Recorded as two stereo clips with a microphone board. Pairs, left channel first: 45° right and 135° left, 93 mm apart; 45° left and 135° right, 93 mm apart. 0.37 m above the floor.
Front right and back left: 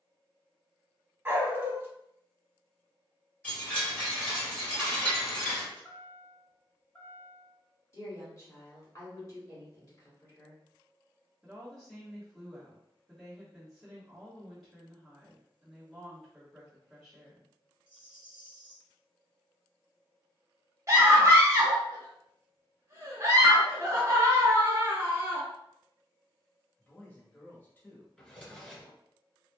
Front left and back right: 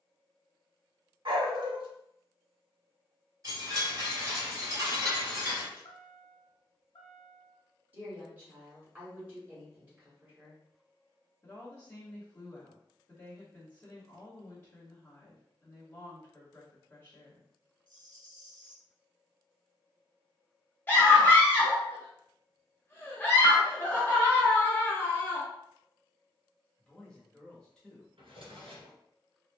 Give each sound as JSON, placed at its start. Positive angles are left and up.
{"t": 1.2, "sound": "a dog barking", "azimuth_deg": -160, "distance_m": 0.6}
{"t": 3.4, "sound": "a chime", "azimuth_deg": -110, "distance_m": 1.9}
{"t": 5.8, "sound": "a chime", "azimuth_deg": 30, "distance_m": 1.0}
{"t": 7.9, "sound": "a woman speaking", "azimuth_deg": -75, "distance_m": 1.6}
{"t": 11.4, "sound": "a woman speaking", "azimuth_deg": 45, "distance_m": 1.3}
{"t": 17.9, "sound": "a rattle", "azimuth_deg": 55, "distance_m": 1.3}
{"t": 20.9, "sound": "a scream", "azimuth_deg": 100, "distance_m": 1.0}
{"t": 26.8, "sound": "a man speaking", "azimuth_deg": -20, "distance_m": 0.8}
{"t": 28.2, "sound": "a drawer", "azimuth_deg": -125, "distance_m": 1.6}